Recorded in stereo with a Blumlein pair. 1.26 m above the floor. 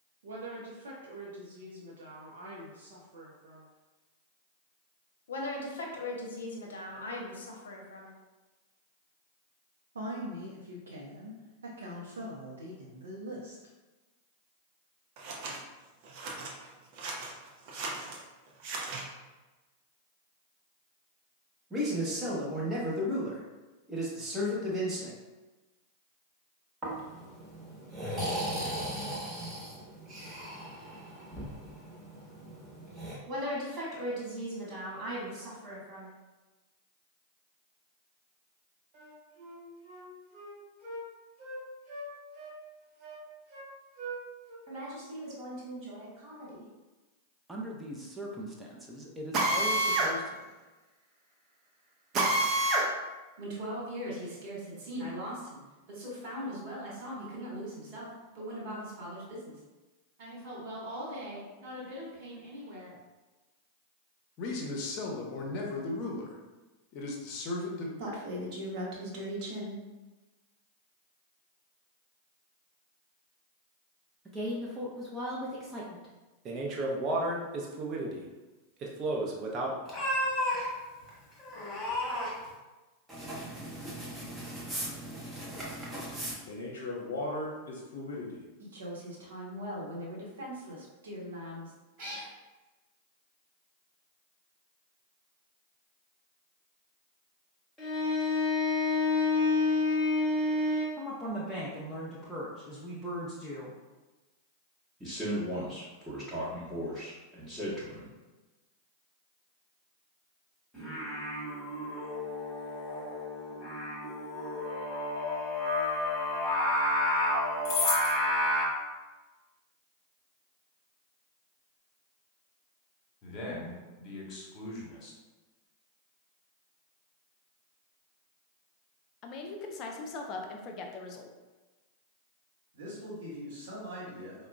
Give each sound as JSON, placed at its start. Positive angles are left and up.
{"t": 0.2, "sound": "a woman speaking", "azimuth_deg": -60, "distance_m": 0.6}
{"t": 5.3, "sound": "a woman speaking", "azimuth_deg": 65, "distance_m": 0.7}
{"t": 9.9, "sound": "a woman speaking", "azimuth_deg": -65, "distance_m": 0.6}
{"t": 15.2, "sound": "scissors", "azimuth_deg": -45, "distance_m": 0.6}
{"t": 21.7, "sound": "a man speaking", "azimuth_deg": -20, "distance_m": 1.3}
{"t": 26.8, "sound": "snoring", "azimuth_deg": -10, "distance_m": 1.1}
{"t": 33.3, "sound": "a woman speaking", "azimuth_deg": -35, "distance_m": 1.6}
{"t": 38.9, "sound": "a flute", "azimuth_deg": -40, "distance_m": 1.5}
{"t": 44.7, "sound": "a woman speaking", "azimuth_deg": -40, "distance_m": 1.6}
{"t": 47.5, "sound": "a man speaking", "azimuth_deg": -10, "distance_m": 0.6}
{"t": 49.3, "sound": "a drill", "azimuth_deg": -35, "distance_m": 0.7}
{"t": 53.4, "sound": "a man speaking", "azimuth_deg": -45, "distance_m": 1.4}
{"t": 60.2, "sound": "a woman speaking", "azimuth_deg": -45, "distance_m": 1.4}
{"t": 64.4, "sound": "a man speaking", "azimuth_deg": 40, "distance_m": 0.8}
{"t": 68.0, "sound": "a woman speaking", "azimuth_deg": -45, "distance_m": 1.0}
{"t": 74.2, "sound": "a woman speaking", "azimuth_deg": -15, "distance_m": 0.6}
{"t": 76.5, "sound": "a man speaking", "azimuth_deg": -35, "distance_m": 0.7}
{"t": 79.8, "sound": "a cat meowing", "azimuth_deg": 15, "distance_m": 1.3}
{"t": 83.1, "sound": "writing", "azimuth_deg": -10, "distance_m": 0.8}
{"t": 86.5, "sound": "a man speaking", "azimuth_deg": 60, "distance_m": 0.8}
{"t": 88.6, "sound": "a woman speaking", "azimuth_deg": -65, "distance_m": 0.9}
{"t": 92.0, "sound": "a cat meowing", "azimuth_deg": -45, "distance_m": 1.5}
{"t": 97.8, "sound": "a violin", "azimuth_deg": 10, "distance_m": 1.2}
{"t": 101.0, "sound": "a woman speaking", "azimuth_deg": 5, "distance_m": 0.6}
{"t": 105.0, "sound": "a man speaking", "azimuth_deg": -5, "distance_m": 1.0}
{"t": 110.7, "sound": "singing", "azimuth_deg": 10, "distance_m": 1.3}
{"t": 117.7, "sound": "keys jangling", "azimuth_deg": 35, "distance_m": 1.1}
{"t": 123.2, "sound": "a man speaking", "azimuth_deg": 30, "distance_m": 1.2}
{"t": 129.2, "sound": "a woman speaking", "azimuth_deg": 35, "distance_m": 0.5}
{"t": 132.7, "sound": "a man speaking", "azimuth_deg": -55, "distance_m": 1.2}